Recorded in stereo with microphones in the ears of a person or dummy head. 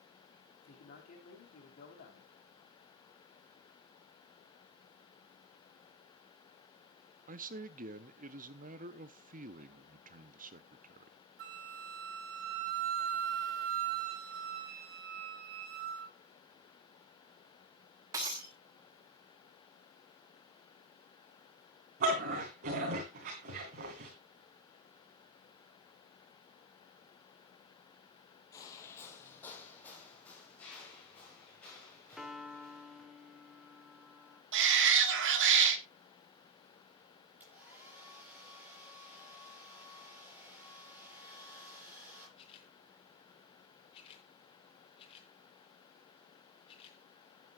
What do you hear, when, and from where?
0.6 s a man speaking: 45° left (ahead or behind), 4 m
7.3 s a man speaking: 40° right (ahead or behind), 0.6 m
11.4 s a flute: 45° right (ahead or behind), 0.6 m
18.1 s breaking glass: 15° right (ahead or behind), 1.2 m
22.0 s a dog barking: 40° right (ahead or behind), 2.5 m
28.5 s footsteps: 20° left (ahead or behind), 2 m; by 33.1 s 10° left (ahead or behind), 7.5 m
32.2 s a piano: 5° right (ahead or behind), 1.0 m
34.5 s a shout: 70° right (ahead or behind), 2.5 m
37.4 s a hair dryer: 10° right (ahead or behind), 7 m
42.4 s a camera shutter: 30° left (ahead or behind), 5 m